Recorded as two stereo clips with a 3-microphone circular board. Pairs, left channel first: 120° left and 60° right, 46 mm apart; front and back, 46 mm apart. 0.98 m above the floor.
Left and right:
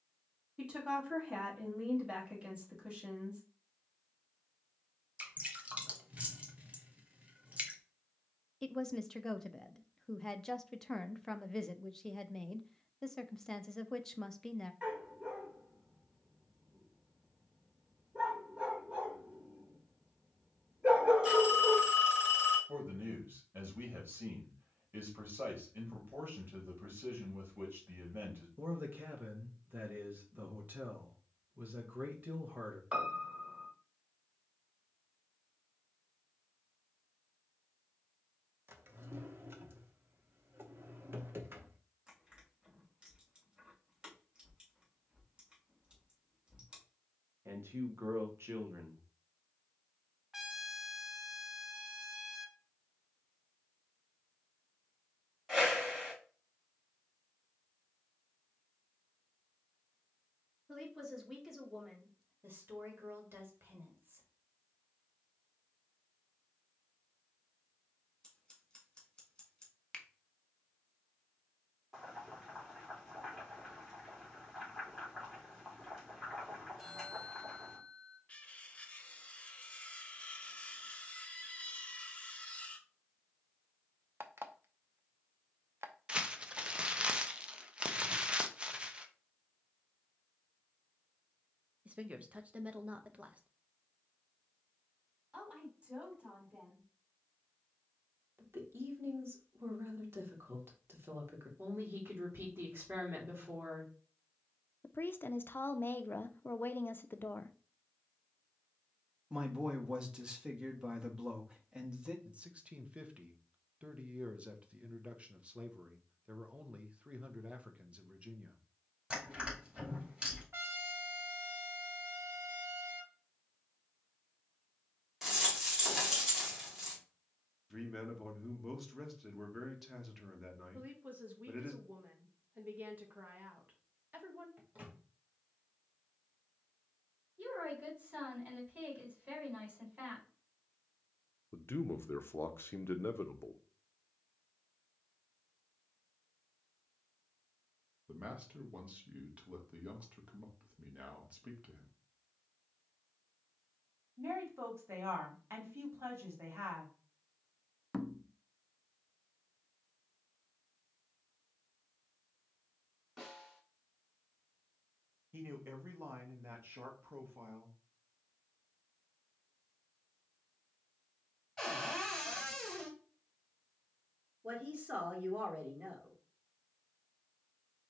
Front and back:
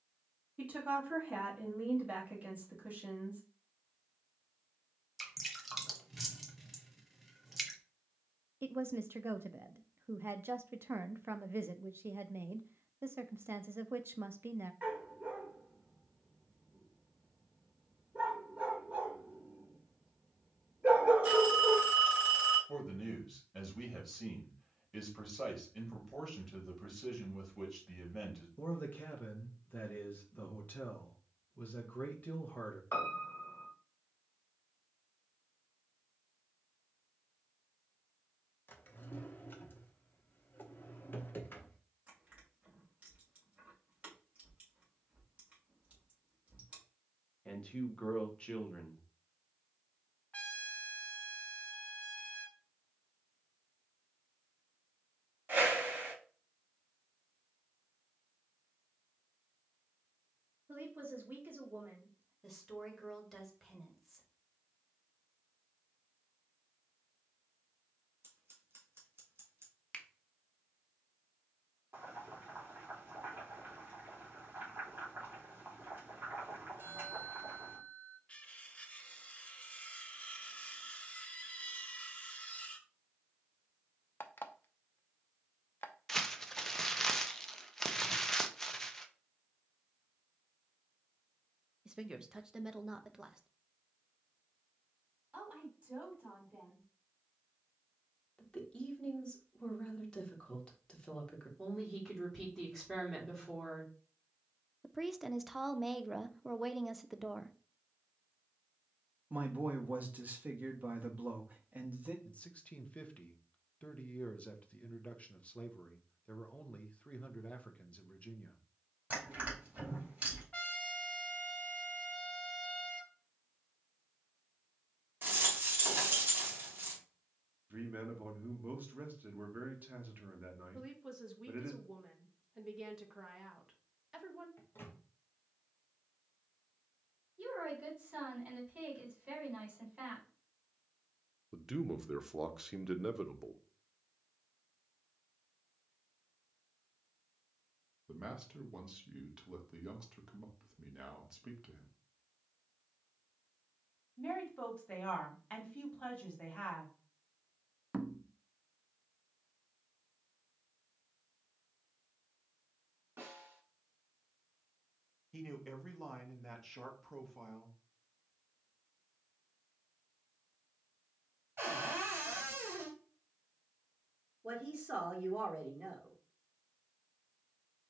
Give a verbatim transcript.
She took off her hat and leaned back against the cushions. It was Mister Gotobed, who had just returned from a visit which he had made, the circumstances of which must be narrated. For the news, as we have seen, is precise in proportion to the precision with which the event is. More of the cabin, that is, the hotel, was a great deal harder. And two girl children. Philippe was as weak as a woman. The story girl does penance. His fingers touched a metal knob at last. Oh, I dote on them. But the evenings were rather difficult to Philip. Only he could repeat the experiment before. The priest and his tall maigre were awaiting us at the door. My boy was disfigured by the blow, and then... In sixteen fifty, thirty years after the introduction of slavery, there were only three hundred Africans in Virginia. Three men upon whom most rested were very taciturn that night. Philippe was as weak as a woman, and began to cry out. Everyone... You are a good son, and the pig is very nice and fat. The doom of their flock seemed inevitable. The master wants you to let the youngster come up with me now and speak to him. Married folks they are, and few pleasures they have. He knew every line in that sharp profile. What he saw you already know.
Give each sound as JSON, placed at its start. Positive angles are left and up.
{"t": 0.6, "sound": "a woman speaking", "azimuth_deg": -130, "distance_m": 2.0}
{"t": 5.2, "sound": "dripping", "azimuth_deg": -90, "distance_m": 1.0}
{"t": 8.6, "sound": "a woman speaking", "azimuth_deg": -165, "distance_m": 0.6}
{"t": 14.8, "sound": "a dog barking", "azimuth_deg": -120, "distance_m": 1.3}
{"t": 21.2, "sound": "a phone ringing", "azimuth_deg": -130, "distance_m": 2.5}
{"t": 22.7, "sound": "a man speaking", "azimuth_deg": -85, "distance_m": 2.0}
{"t": 28.6, "sound": "a man speaking", "azimuth_deg": -40, "distance_m": 1.2}
{"t": 32.9, "sound": "a piano", "azimuth_deg": 0, "distance_m": 1.3}
{"t": 38.7, "sound": "a drawer", "azimuth_deg": -35, "distance_m": 0.9}
{"t": 42.1, "sound": "crushing", "azimuth_deg": -125, "distance_m": 2.5}
{"t": 47.5, "sound": "a man speaking", "azimuth_deg": -65, "distance_m": 1.1}
{"t": 50.3, "sound": "a trumpet", "azimuth_deg": 10, "distance_m": 0.7}
{"t": 55.5, "sound": "a whoosh", "azimuth_deg": -135, "distance_m": 3.0}
{"t": 60.7, "sound": "a woman speaking", "azimuth_deg": -145, "distance_m": 1.8}
{"t": 62.4, "sound": "a woman speaking", "azimuth_deg": -90, "distance_m": 1.9}
{"t": 68.2, "sound": "scissors", "azimuth_deg": -170, "distance_m": 2.0}
{"t": 69.9, "sound": "a finger snap", "azimuth_deg": 60, "distance_m": 0.9}
{"t": 71.9, "sound": "boiling", "azimuth_deg": -145, "distance_m": 2.5}
{"t": 76.8, "sound": "a bell", "azimuth_deg": -150, "distance_m": 1.3}
{"t": 78.3, "sound": "cutlery clinking", "azimuth_deg": 60, "distance_m": 0.7}
{"t": 84.2, "sound": "an alarm clock", "azimuth_deg": -35, "distance_m": 0.7}
{"t": 86.1, "sound": "crumpling", "azimuth_deg": -70, "distance_m": 0.6}
{"t": 91.8, "sound": "a woman speaking", "azimuth_deg": -110, "distance_m": 0.6}
{"t": 95.3, "sound": "a woman speaking", "azimuth_deg": -125, "distance_m": 3.0}
{"t": 98.4, "sound": "a woman speaking", "azimuth_deg": -65, "distance_m": 1.7}
{"t": 101.6, "sound": "a woman speaking", "azimuth_deg": -95, "distance_m": 1.9}
{"t": 104.8, "sound": "a woman speaking", "azimuth_deg": 95, "distance_m": 0.5}
{"t": 109.3, "sound": "a man speaking", "azimuth_deg": -130, "distance_m": 1.2}
{"t": 112.2, "sound": "a man speaking", "azimuth_deg": -25, "distance_m": 0.7}
{"t": 119.1, "sound": "crushing", "azimuth_deg": -130, "distance_m": 3.0}
{"t": 120.5, "sound": "a trumpet", "azimuth_deg": -55, "distance_m": 1.1}
{"t": 125.2, "sound": "a rattle", "azimuth_deg": -140, "distance_m": 2.0}
{"t": 127.7, "sound": "a man speaking", "azimuth_deg": -150, "distance_m": 1.2}
{"t": 130.7, "sound": "a woman speaking", "azimuth_deg": -105, "distance_m": 1.2}
{"t": 134.6, "sound": "a microwave", "azimuth_deg": -15, "distance_m": 1.0}
{"t": 137.4, "sound": "a woman speaking", "azimuth_deg": -120, "distance_m": 3.0}
{"t": 141.5, "sound": "a man speaking", "azimuth_deg": 100, "distance_m": 0.5}
{"t": 148.1, "sound": "a man speaking", "azimuth_deg": -110, "distance_m": 1.3}
{"t": 154.2, "sound": "a woman speaking", "azimuth_deg": -60, "distance_m": 1.8}
{"t": 157.9, "sound": "knocking", "azimuth_deg": -160, "distance_m": 0.5}
{"t": 163.2, "sound": "a snare drum", "azimuth_deg": -150, "distance_m": 2.5}
{"t": 165.3, "sound": "a man speaking", "azimuth_deg": -85, "distance_m": 1.4}
{"t": 171.6, "sound": "a cupboard door", "azimuth_deg": -165, "distance_m": 1.6}
{"t": 174.4, "sound": "a woman speaking", "azimuth_deg": -120, "distance_m": 2.5}